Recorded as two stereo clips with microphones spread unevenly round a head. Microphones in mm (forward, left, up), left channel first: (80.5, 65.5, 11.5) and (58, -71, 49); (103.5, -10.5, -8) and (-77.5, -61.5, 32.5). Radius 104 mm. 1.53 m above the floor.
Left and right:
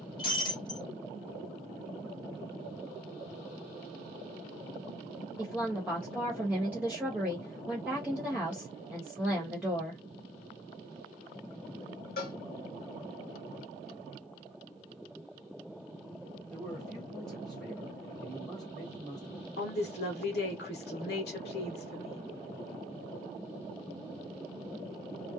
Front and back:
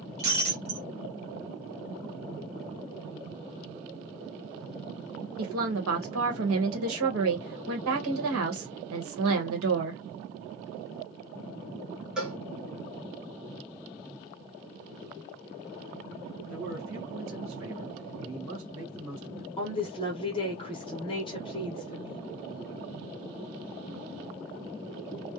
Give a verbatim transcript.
He flung the box far from him into the shrubbery, went back into the house, and slammed the door. There were a few points in his favor, and he must make the most of it. On this lovely day, Crystal, nature pleads for me.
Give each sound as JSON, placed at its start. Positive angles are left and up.
{"t": 0.2, "sound": "breaking glass", "azimuth_deg": 160, "distance_m": 1.2}
{"t": 5.4, "sound": "a woman speaking", "azimuth_deg": 180, "distance_m": 0.9}
{"t": 12.2, "sound": "a cowbell", "azimuth_deg": 120, "distance_m": 0.6}
{"t": 16.5, "sound": "a man speaking", "azimuth_deg": 175, "distance_m": 1.0}
{"t": 19.6, "sound": "a woman speaking", "azimuth_deg": 85, "distance_m": 0.8}